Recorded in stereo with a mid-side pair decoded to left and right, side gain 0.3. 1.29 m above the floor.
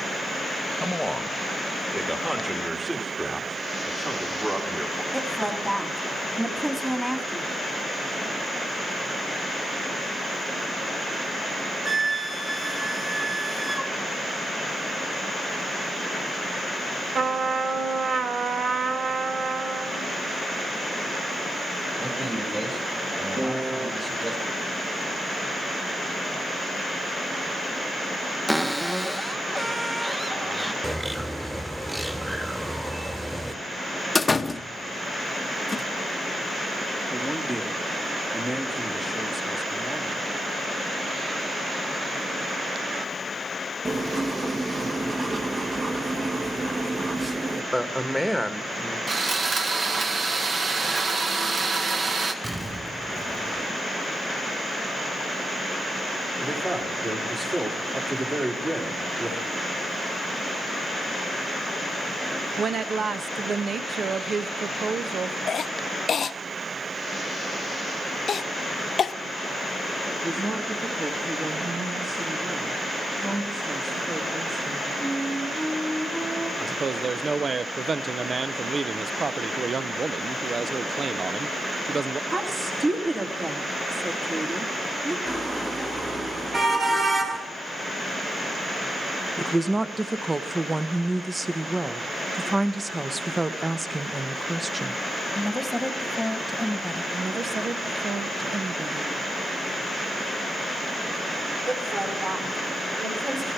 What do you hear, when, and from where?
0.8 s a man speaking: 15° left, 1.4 m; by 5.0 s 35° right, 3.5 m
5.1 s a woman speaking: 15° right, 2.5 m
11.8 s a flute: 15° right, 2.5 m
17.1 s a trumpet: 65° right, 1.8 m
22.0 s a man speaking: 30° right, 4.5 m
23.4 s a piano: 25° right, 1.3 m
28.5 s a cupboard door: 10° right, 0.7 m
30.8 s a bird: 20° right, 2.5 m
34.1 s a door slam: 35° left, 0.8 m
37.1 s a man speaking: 20° right, 1.7 m
43.9 s writing: 45° right, 1.7 m
47.7 s a man speaking: straight ahead, 1.5 m
49.1 s sawing: 60° right, 1.5 m
52.4 s an explosion: 25° right, 4 m
56.4 s a man speaking: 45° right, 4 m
62.6 s a woman speaking: 65° right, 0.8 m
65.5 s a cough: 65° left, 0.6 m
70.1 s a woman speaking: 35° right, 2 m
75.0 s a flute: 30° right, 2.5 m
76.6 s a man speaking: 50° right, 0.5 m
82.3 s a woman speaking: 40° right, 2.5 m
85.3 s a car horn: 55° right, 7 m
89.4 s a woman speaking: 25° right, 0.9 m
95.3 s a woman speaking: 10° left, 1.5 m
97.1 s a woman speaking: 60° right, 1.3 m
101.7 s a woman speaking: 55° right, 7 m